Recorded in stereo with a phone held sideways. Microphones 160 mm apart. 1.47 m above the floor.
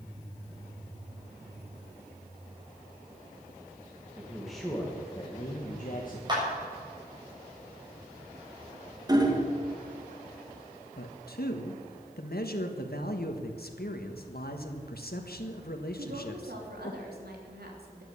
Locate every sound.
4.2 s a man speaking: 10° right (ahead or behind), 2.0 m; by 6.2 s 60° left (ahead or behind), 1.7 m
6.3 s a clap: 25° right (ahead or behind), 7 m
9.1 s hammering: 25° right (ahead or behind), 1.5 m
11.0 s a man speaking: 75° left (ahead or behind), 1.4 m
15.9 s a woman speaking: 80° right, 3 m